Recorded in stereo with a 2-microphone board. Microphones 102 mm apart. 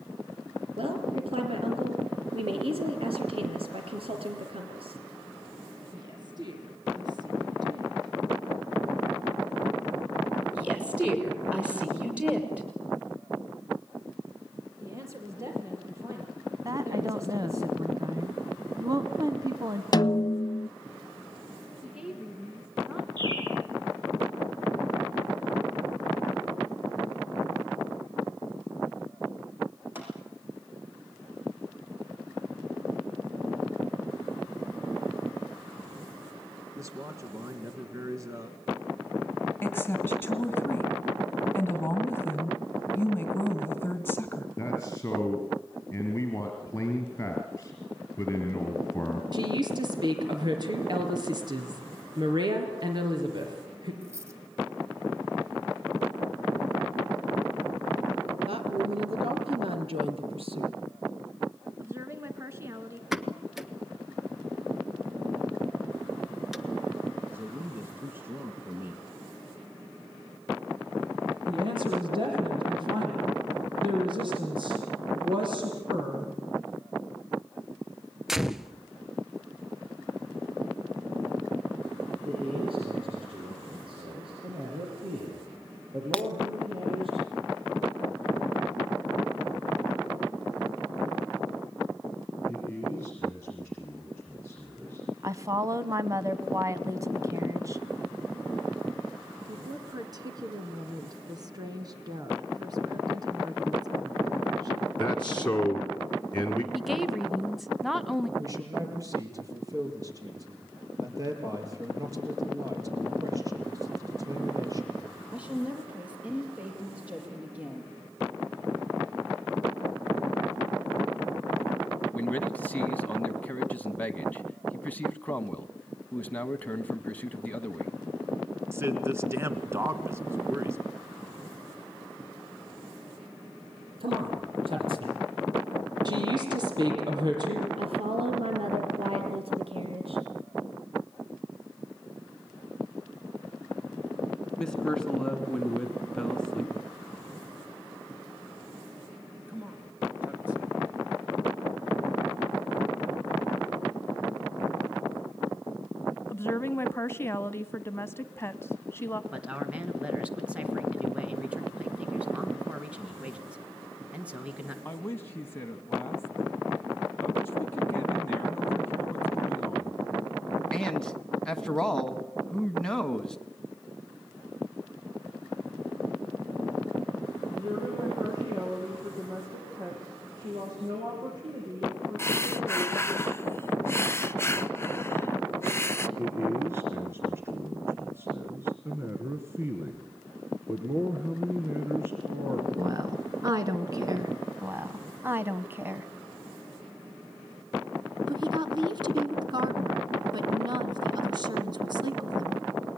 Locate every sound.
0.8 s a woman speaking: 65° right (ahead or behind), 4.5 m
5.9 s a woman speaking: 45° right (ahead or behind), 3 m
10.6 s a woman speaking: 10° right (ahead or behind), 5.5 m
14.8 s a woman speaking: 30° right (ahead or behind), 6 m
16.6 s a woman speaking: 35° right (ahead or behind), 1.2 m
19.9 s a snare drum: 40° left (ahead or behind), 0.6 m
21.8 s a woman speaking: 10° right (ahead or behind), 2.0 m
23.2 s a bird: 45° right (ahead or behind), 6.5 m
29.9 s a clap: 20° right (ahead or behind), 7 m
36.8 s a man speaking: 30° right (ahead or behind), 2.5 m
39.6 s a woman speaking: 20° left (ahead or behind), 2 m
44.6 s a man speaking: 25° left (ahead or behind), 3.5 m
49.3 s a woman speaking: 45° right (ahead or behind), 4.5 m
54.0 s a dropped coin: 25° right (ahead or behind), 3.5 m
58.5 s a woman speaking: 65° right (ahead or behind), 3 m
61.8 s a woman speaking: 25° right (ahead or behind), 2.5 m
63.1 s a pop: 5° right (ahead or behind), 1.4 m
67.3 s a man speaking: 20° right (ahead or behind), 1.9 m
71.5 s a woman speaking: 50° right (ahead or behind), 7.5 m
78.3 s a gunshot: 5° right (ahead or behind), 0.8 m
82.2 s a man speaking: 60° right (ahead or behind), 7.5 m
86.1 s breaking glass: 10° left (ahead or behind), 1.1 m
92.5 s a man speaking: 10° left (ahead or behind), 7 m
95.2 s a woman speaking: 30° right (ahead or behind), 1.2 m
99.5 s a woman speaking: 40° right (ahead or behind), 2.5 m
105.0 s a man speaking: 15° left (ahead or behind), 1.7 m
106.7 s a woman speaking: centre (ahead or behind), 1.1 m
108.4 s a man speaking: 35° right (ahead or behind), 6 m
115.3 s a woman speaking: 15° right (ahead or behind), 6.5 m
122.1 s a man speaking: 15° left (ahead or behind), 1.1 m
128.7 s a man speaking: 25° right (ahead or behind), 2.0 m
134.0 s a man speaking: 60° right (ahead or behind), 6 m
136.1 s a woman speaking: 45° right (ahead or behind), 6 m
137.8 s a woman speaking: 65° right (ahead or behind), 3 m
144.6 s a man speaking: 5° left (ahead or behind), 2 m
149.5 s a man speaking: 15° right (ahead or behind), 2.5 m
156.3 s a woman speaking: 25° left (ahead or behind), 1.1 m
159.3 s a man speaking: 10° right (ahead or behind), 2.5 m
164.8 s a man speaking: 20° left (ahead or behind), 1.1 m
170.7 s a man speaking: 5° left (ahead or behind), 1.6 m
177.4 s a woman speaking: 45° right (ahead or behind), 8 m
182.2 s breathing: 25° left (ahead or behind), 0.5 m
186.2 s a man speaking: 25° right (ahead or behind), 2.0 m
192.8 s a woman speaking: 35° right (ahead or behind), 2.5 m
194.6 s a woman speaking: 20° right (ahead or behind), 1.1 m
198.3 s a woman speaking: 45° right (ahead or behind), 2.0 m